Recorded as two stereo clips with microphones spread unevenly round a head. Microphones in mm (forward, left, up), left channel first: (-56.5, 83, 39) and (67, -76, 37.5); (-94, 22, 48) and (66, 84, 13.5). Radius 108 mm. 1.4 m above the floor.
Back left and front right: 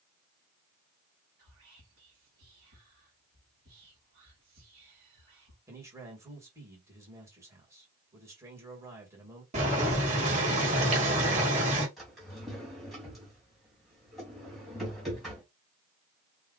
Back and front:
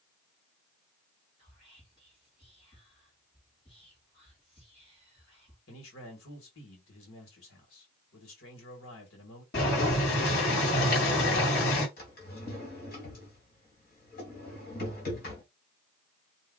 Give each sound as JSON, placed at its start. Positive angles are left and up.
{"t": 1.4, "sound": "whispering", "azimuth_deg": -90, "distance_m": 1.4}
{"t": 5.7, "sound": "a man speaking", "azimuth_deg": -130, "distance_m": 1.6}
{"t": 9.5, "sound": "boiling", "azimuth_deg": -110, "distance_m": 1.7}
{"t": 12.0, "sound": "a drawer", "azimuth_deg": -145, "distance_m": 1.9}